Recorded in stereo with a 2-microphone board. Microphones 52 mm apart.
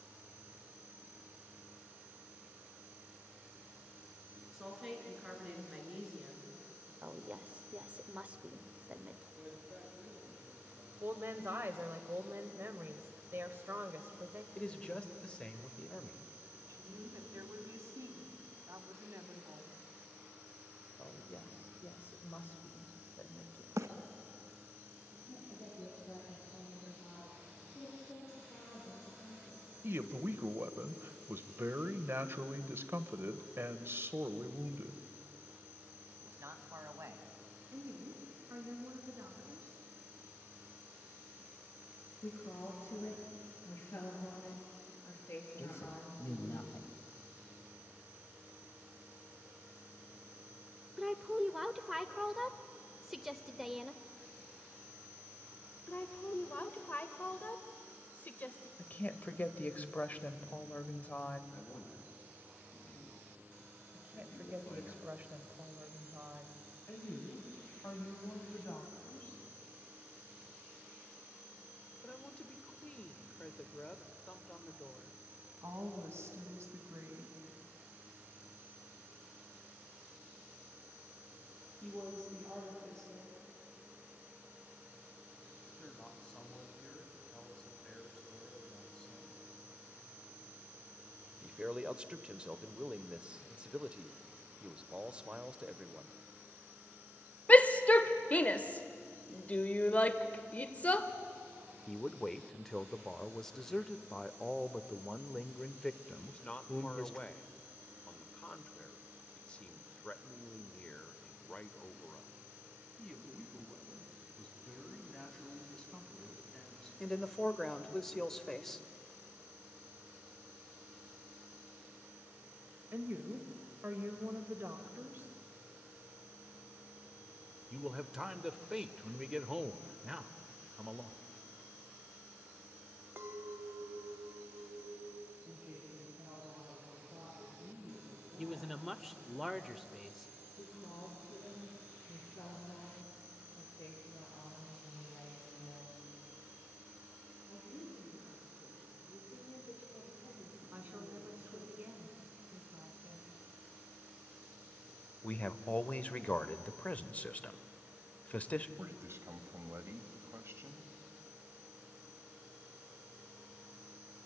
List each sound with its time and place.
4.5 s a woman speaking: 5° right (ahead or behind), 5 m
7.0 s a woman speaking: 25° right (ahead or behind), 1.1 m
9.3 s a man speaking: 10° right (ahead or behind), 6 m
11.0 s a woman speaking: 45° right (ahead or behind), 1.4 m
14.6 s a man speaking: 20° left (ahead or behind), 1.7 m
16.7 s a woman speaking: 70° right (ahead or behind), 2 m
21.0 s a woman speaking: 40° left (ahead or behind), 1.8 m
23.8 s a bird: 80° right, 1.5 m
25.1 s a woman speaking: 50° left (ahead or behind), 7.5 m
29.8 s a man speaking: 50° right (ahead or behind), 1.2 m
36.2 s a man speaking: 60° right (ahead or behind), 2.5 m
37.7 s a woman speaking: 50° right (ahead or behind), 5 m
42.2 s a woman speaking: 60° left (ahead or behind), 6 m
45.6 s a man speaking: 55° left (ahead or behind), 2.5 m
51.0 s a woman speaking: 5° right (ahead or behind), 0.9 m
55.9 s a woman speaking: 35° left (ahead or behind), 1.2 m
58.8 s a woman speaking: 35° left (ahead or behind), 1.4 m
61.5 s a man speaking: 55° left (ahead or behind), 5.5 m
63.9 s a woman speaking: 35° right (ahead or behind), 2.0 m
66.9 s a woman speaking: 55° left (ahead or behind), 3 m
72.0 s a woman speaking: 20° left (ahead or behind), 1.2 m
75.6 s a woman speaking: 55° right (ahead or behind), 3 m
81.8 s a woman speaking: 10° left (ahead or behind), 8 m
85.7 s a man speaking: 15° left (ahead or behind), 2.5 m
91.4 s a man speaking: 20° right (ahead or behind), 1.0 m
97.5 s a shout: 30° left (ahead or behind), 1.2 m
101.9 s a man speaking: 10° left (ahead or behind), 0.8 m
106.2 s a man speaking: 25° left (ahead or behind), 1.1 m
113.0 s a man speaking: 15° left (ahead or behind), 3.5 m
117.0 s a woman speaking: 10° left (ahead or behind), 1.3 m
122.9 s a woman speaking: 45° right (ahead or behind), 1.6 m
127.7 s a man speaking: 10° right (ahead or behind), 1.0 m
133.2 s a clink: 50° right (ahead or behind), 1.2 m
135.4 s a woman speaking: 35° right (ahead or behind), 7 m
138.4 s a man speaking: centre (ahead or behind), 0.9 m
140.6 s a woman speaking: 80° left, 9.5 m
147.5 s a woman speaking: 50° left (ahead or behind), 9.5 m
150.7 s a woman speaking: 30° right (ahead or behind), 3.5 m
155.2 s a man speaking: 30° left (ahead or behind), 1.0 m
158.8 s a man speaking: 55° right (ahead or behind), 1.6 m